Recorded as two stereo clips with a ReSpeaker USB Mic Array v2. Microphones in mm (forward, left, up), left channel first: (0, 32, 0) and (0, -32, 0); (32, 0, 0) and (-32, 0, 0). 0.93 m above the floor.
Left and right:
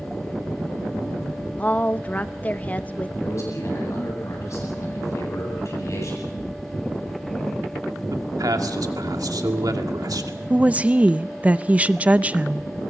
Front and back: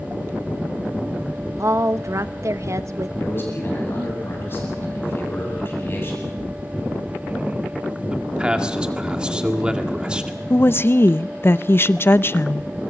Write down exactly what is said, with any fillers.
All dropped their heads with Rosie and another participant in favor of repudiation. Past is past, so let it rest. Who was he that he should judge him?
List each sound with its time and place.
1.6 s a woman speaking: 150° left, 0.8 m
3.2 s a man speaking: 50° left, 8.5 m
8.1 s a man speaking: 105° right, 2 m
10.5 s a woman speaking: 30° right, 0.6 m